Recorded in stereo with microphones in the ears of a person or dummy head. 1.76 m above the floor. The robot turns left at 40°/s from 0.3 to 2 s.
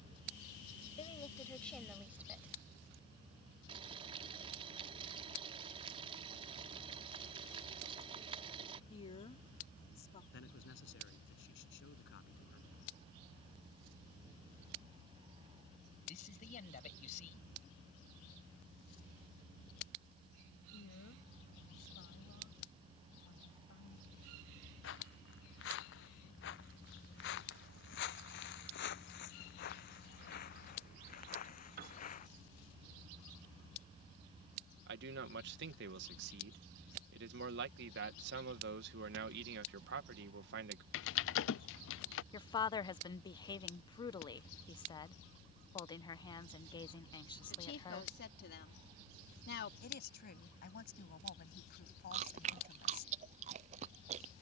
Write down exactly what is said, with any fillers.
Billy lifted her chin the least bit. Here. Stop. Then it was necessary that she should show the copy to her. This is the end of it, you see. Here. Spywalk. I do not much think they will succeed. It is more likely that some of those who are now eating up your property will find a... Your father has been behaving brutally, he said, holding her hands and gazing anxiously at her. The chief said to them, now, it is true, I once knew a woman who proved false and infamous.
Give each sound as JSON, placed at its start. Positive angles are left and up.
{"t": 1.0, "sound": "a woman speaking", "azimuth_deg": 35}
{"t": 3.7, "sound": "boiling", "side_deg": -30}
{"t": 8.9, "sound": "a woman speaking", "side_deg": 35}
{"t": 10.3, "sound": "a man speaking", "side_deg": 65}
{"t": 16.1, "sound": "a man speaking", "side_deg": 45}
{"t": 20.7, "sound": "a woman speaking", "side_deg": 85}
{"t": 24.8, "sound": "footsteps", "side_deg": 75}
{"t": 31.8, "sound": "a piano", "side_deg": -50}
{"t": 34.9, "sound": "a man speaking", "side_deg": -65}
{"t": 40.9, "sound": "typing on a keyboard", "side_deg": 80}
{"t": 42.3, "sound": "a woman speaking", "side_deg": 25}
{"t": 47.5, "sound": "a woman speaking", "side_deg": 65}
{"t": 49.8, "sound": "a woman speaking", "side_deg": 55}
{"t": 52.1, "sound": "chewing", "side_deg": -40}